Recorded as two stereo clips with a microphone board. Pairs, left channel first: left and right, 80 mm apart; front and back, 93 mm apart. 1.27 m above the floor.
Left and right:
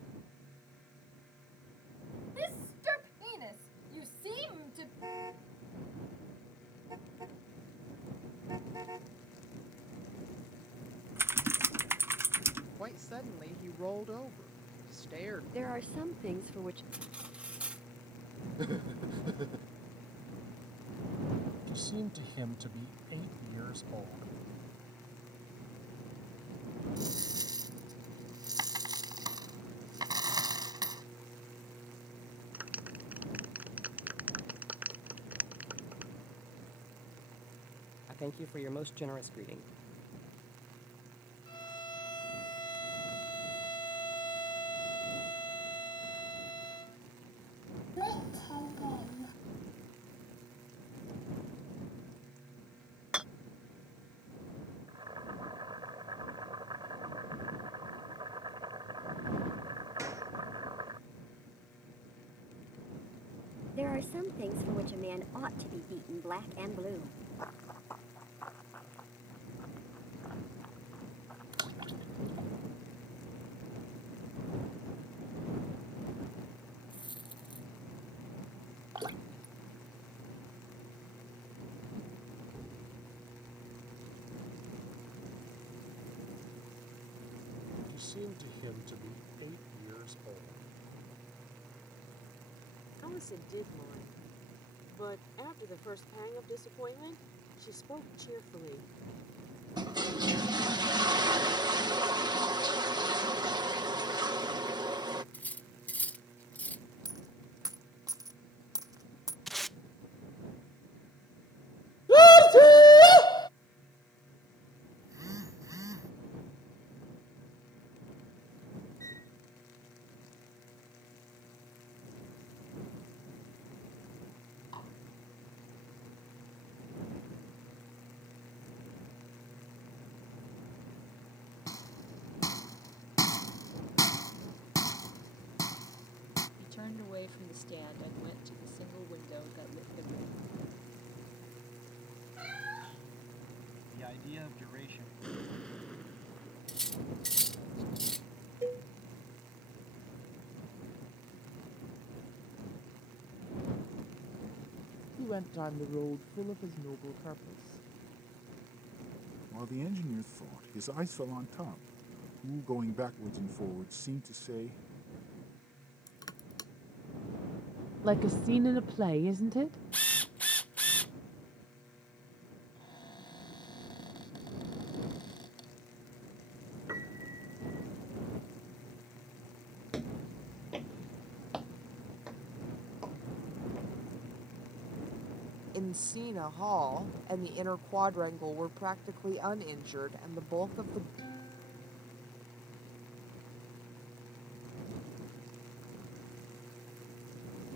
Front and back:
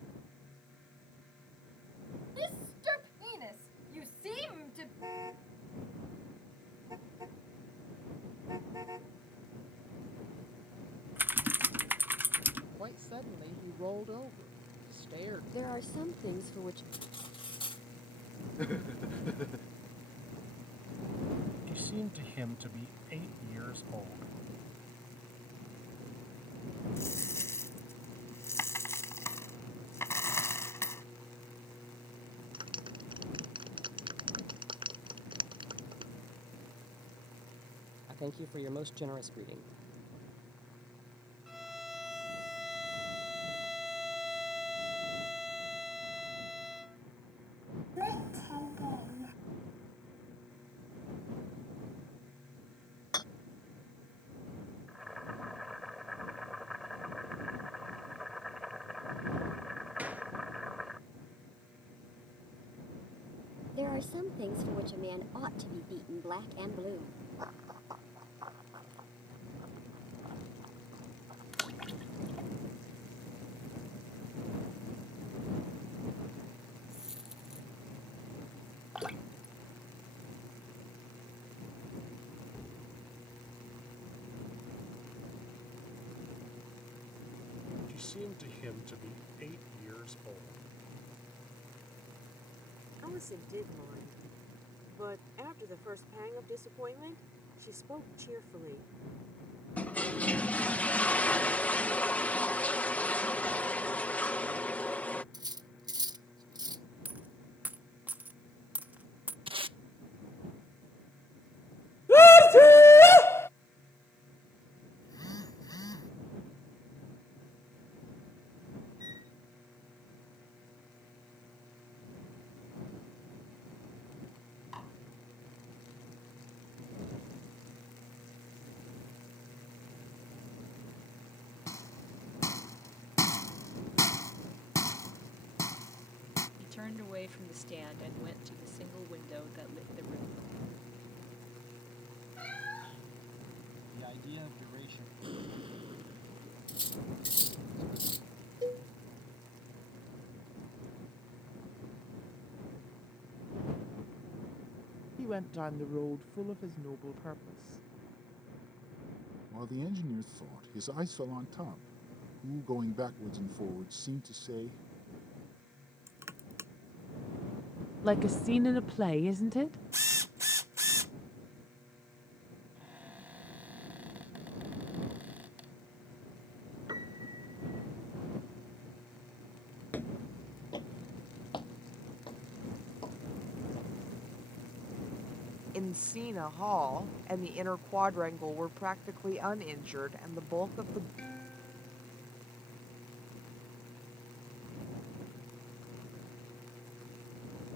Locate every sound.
2.4 s a shout: 150° right; by 4.9 s 75° right
5.0 s a car horn: 130° right
11.2 s typing on a keyboard: 125° right
12.8 s a woman speaking: 175° right
15.5 s a woman speaking: 20° right
16.9 s cutlery clinking: 15° right
18.6 s laughter: 75° right
21.7 s a man speaking: 110° right
27.0 s a dropped coin: 60° right
32.5 s a clap: 160° right
38.1 s a man speaking: 150° left
41.5 s a violin: 95° left
48.0 s a child speaking: 120° left
53.1 s a rattle: 15° right
54.9 s boiling: 90° right
60.0 s a gunshot: 115° right
63.8 s a woman speaking: 155° right
67.4 s running footsteps: 140° left; by 71.4 s 165° left
71.5 s a splash: 85° right
76.9 s a dropped coin: 95° left
79.0 s dripping: 100° right
82.5 s an explosion: 75° right
87.9 s a man speaking: 80° right
93.0 s a woman speaking: 125° left
99.8 s a toilet flushing: 70° right
105.3 s cutlery clinking: 155° left
107.0 s a dropped coin: 110° right
109.5 s tape being pulled: straight behind
112.1 s a scream: 60° left
115.0 s a phone buzzing: 45° right
119.0 s a violin: 140° left
124.7 s dishes clattering: 95° left
131.7 s a rattle: 50° left
136.6 s a woman speaking: 95° left
142.4 s a cat meowing: 50° right
143.9 s a man speaking: 160° right
145.2 s an explosion: 170° left
146.7 s cutlery clinking: 5° left
148.6 s a cowbell: 145° right
155.2 s a woman speaking: 85° left
159.5 s a man speaking: 145° right
166.1 s crushing: 120° left
168.0 s a woman speaking: 90° right
169.9 s a drill: 150° left
172.8 s a cupboard door: 105° left
176.9 s a piano: 140° right
179.9 s footsteps: 10° left; by 183.9 s 10° right
185.7 s a woman speaking: 105° right
191.2 s a guitar: 75° left